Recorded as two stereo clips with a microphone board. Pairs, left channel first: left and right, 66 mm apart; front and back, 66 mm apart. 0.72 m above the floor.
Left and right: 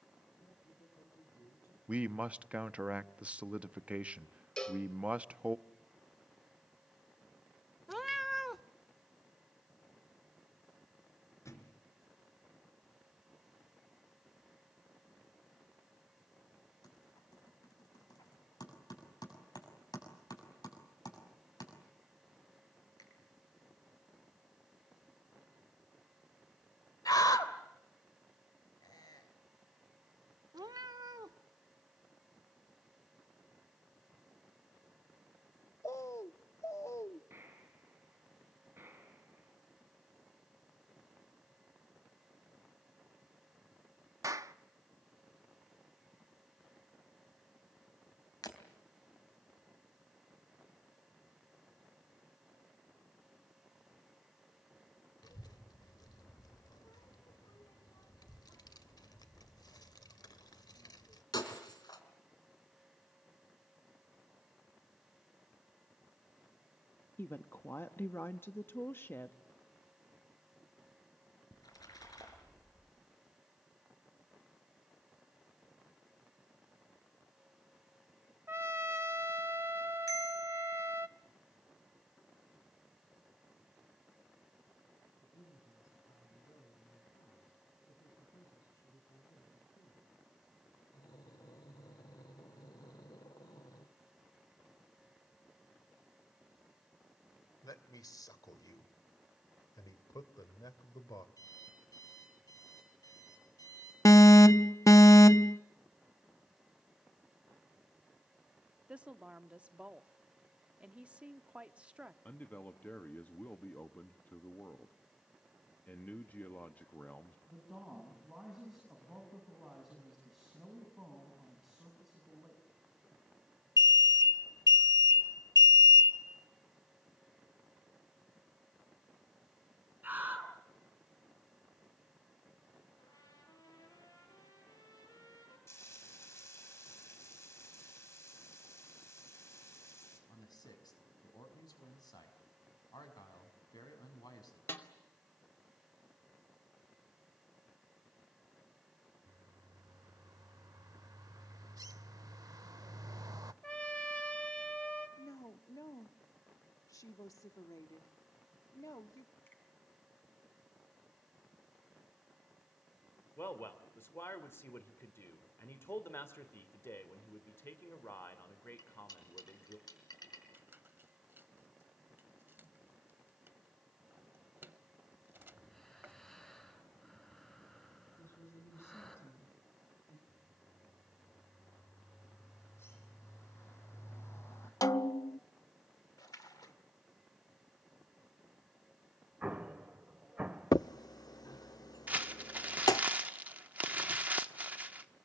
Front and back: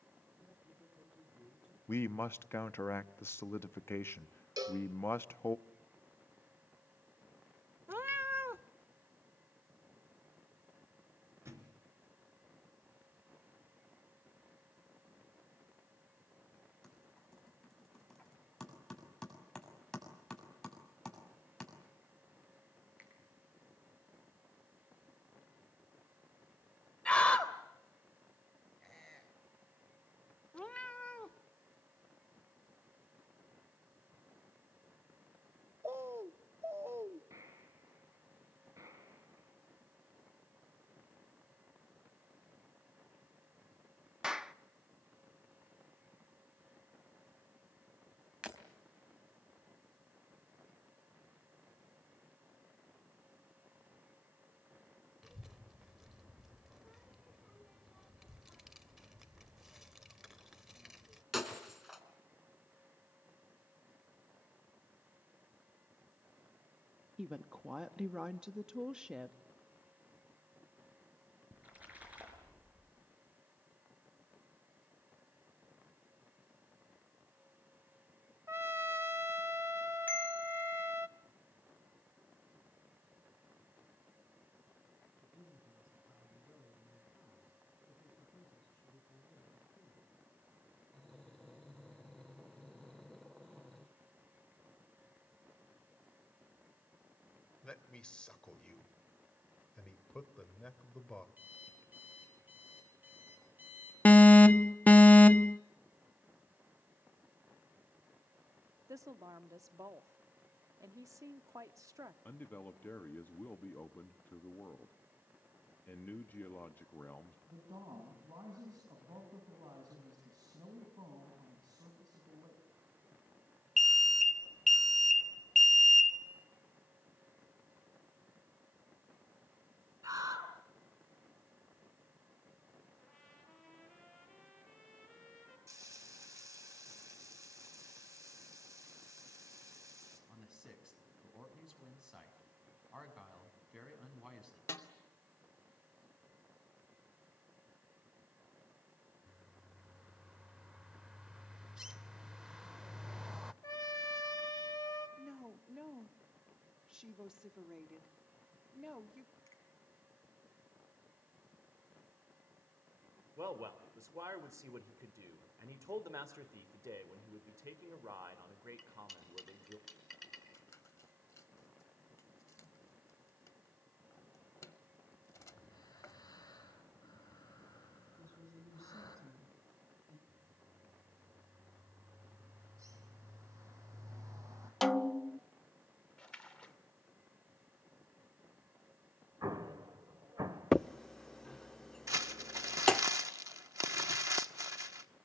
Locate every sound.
0.4 s a man speaking: 105° left, 7.5 m
1.9 s a man speaking: 30° right, 0.8 m
4.6 s a cowbell: 170° left, 2.5 m
7.9 s a cat meowing: 175° right, 0.6 m
11.4 s a thud: 135° left, 3.5 m
16.8 s typing on a keyboard: 80° left, 6.5 m
23.0 s a finger snap: 110° left, 8.5 m
27.1 s a scream: 70° left, 3 m
28.8 s a squeak: 85° left, 2.5 m
30.5 s a cat meowing: 75° right, 0.9 m
35.8 s a bird: 130° left, 0.6 m
37.3 s a gunshot: 145° right, 4.5 m
44.2 s a clap: 105° right, 0.8 m
48.4 s breaking glass: 105° left, 3.5 m
55.2 s a child speaking: 95° left, 1.9 m
61.3 s breaking glass: 90° left, 3.5 m
67.2 s a woman speaking: 110° left, 0.8 m
71.5 s a splash: 110° left, 6 m
78.5 s a trumpet: 135° right, 0.8 m
80.1 s a bell: 60° left, 5 m
85.2 s a man speaking: 80° left, 6 m
90.9 s breathing: 80° left, 1.4 m
97.6 s a man speaking: 75° left, 2.5 m
101.4 s an alarm clock: 115° left, 7.5 m
104.0 s an alarm: 60° left, 0.6 m
108.9 s a woman speaking: 160° right, 1.2 m
112.2 s a man speaking: 40° left, 1.2 m
117.5 s a man speaking: 175° right, 7 m
123.8 s an alarm: 85° left, 0.9 m
130.0 s a scream: 155° right, 8.5 m
133.0 s a trumpet: 85° left, 7.5 m
135.7 s frying: 140° left, 5 m
140.3 s a man speaking: 100° left, 5.5 m
144.7 s a snare drum: 40° left, 2.5 m
149.3 s a bird: 100° right, 0.7 m
153.6 s a trumpet: 20° left, 4 m
155.2 s a woman speaking: 100° left, 1.7 m
159.5 s a finger snap: 30° left, 5.5 m
163.4 s a man speaking: 140° left, 2.5 m
168.8 s cutlery clinking: 85° left, 5 m
170.5 s a squeak: 35° right, 0.8 m
175.3 s breathing: 10° left, 5.5 m
178.2 s a woman speaking: 140° left, 7.5 m
180.3 s a bird: 140° left, 4.5 m
184.8 s a snare drum: 85° left, 0.6 m
186.2 s a splash: 75° left, 2.5 m
189.4 s an explosion: 155° right, 0.9 m
190.7 s a crack: 80° left, 0.5 m
192.1 s crumpling: 150° right, 1.4 m